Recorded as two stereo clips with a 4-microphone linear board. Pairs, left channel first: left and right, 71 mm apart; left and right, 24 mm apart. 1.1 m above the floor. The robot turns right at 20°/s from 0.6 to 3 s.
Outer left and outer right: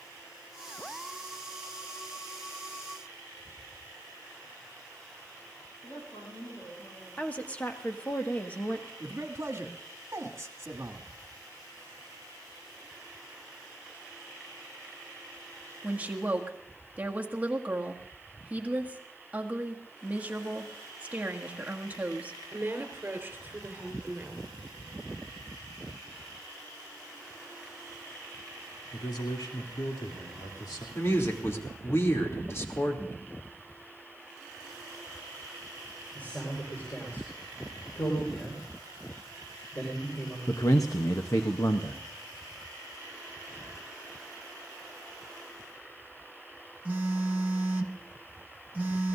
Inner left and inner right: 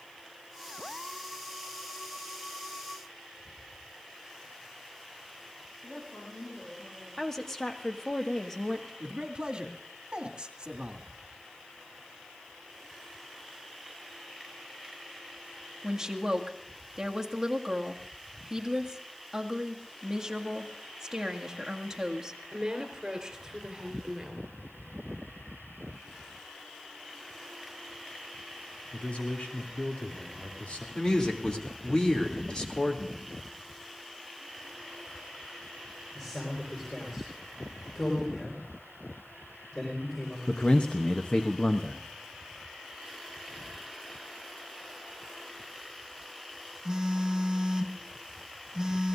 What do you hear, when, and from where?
5.8 s a woman speaking: 80° left, 8.5 m
7.2 s a woman speaking: 20° left (ahead or behind), 1.5 m
9.0 s a man speaking: 40° right (ahead or behind), 2.5 m
15.8 s a woman speaking: 20° right (ahead or behind), 1.7 m
22.5 s a woman speaking: 30° right (ahead or behind), 4 m
28.9 s a man speaking: 75° left (ahead or behind), 2.5 m
30.9 s a woman speaking: 35° left (ahead or behind), 2.5 m
36.1 s a man speaking: 25° left (ahead or behind), 5 m
40.5 s a man speaking: 50° left (ahead or behind), 0.9 m
46.9 s a phone buzzing: 25° right (ahead or behind), 1.4 m